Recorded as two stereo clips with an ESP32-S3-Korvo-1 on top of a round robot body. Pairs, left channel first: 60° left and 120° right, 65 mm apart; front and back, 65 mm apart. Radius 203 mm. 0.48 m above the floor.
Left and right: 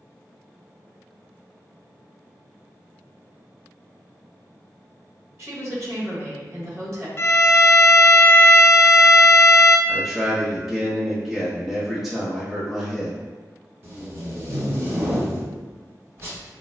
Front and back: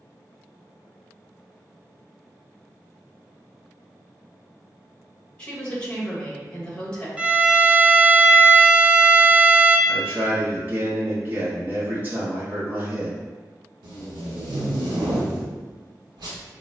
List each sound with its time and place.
5.4 s a woman speaking: 75° right, 1.6 m
7.2 s a violin: 110° left, 0.5 m
9.9 s a man speaking: 155° left, 1.2 m
13.8 s tape being pulled: 175° right, 0.8 m